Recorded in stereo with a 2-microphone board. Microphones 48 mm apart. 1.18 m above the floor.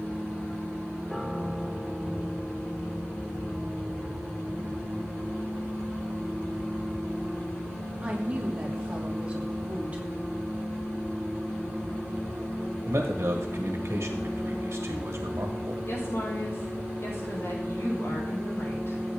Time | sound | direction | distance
1.1 | a piano | 10° left (ahead or behind) | 2 m
8.0 | a woman speaking | 25° right (ahead or behind) | 2.5 m
12.9 | a man speaking | 70° right (ahead or behind) | 1.6 m
15.9 | a woman speaking | 65° left (ahead or behind) | 6 m